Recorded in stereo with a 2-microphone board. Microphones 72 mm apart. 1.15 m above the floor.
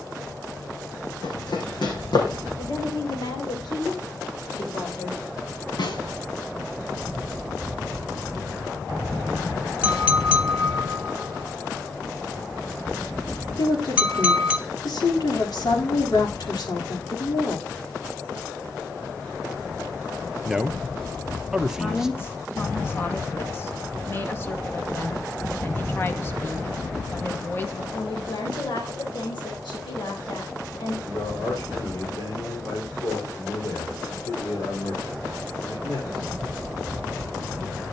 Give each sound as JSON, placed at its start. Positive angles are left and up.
{"t": 1.2, "sound": "running footsteps", "side_deg": 75, "distance_m": 4.0}
{"t": 2.6, "sound": "a woman speaking", "side_deg": 70, "distance_m": 3.0}
{"t": 5.8, "sound": "a snare drum", "side_deg": 75, "distance_m": 4.0}
{"t": 9.8, "sound": "a clink", "side_deg": -20, "distance_m": 1.3}
{"t": 13.6, "sound": "a woman speaking", "side_deg": 70, "distance_m": 3.5}
{"t": 20.4, "sound": "a man speaking", "side_deg": -5, "distance_m": 1.0}
{"t": 21.8, "sound": "a woman speaking", "side_deg": 30, "distance_m": 1.8}
{"t": 27.9, "sound": "a woman speaking", "side_deg": 90, "distance_m": 4.0}
{"t": 31.1, "sound": "a man speaking", "side_deg": 65, "distance_m": 4.5}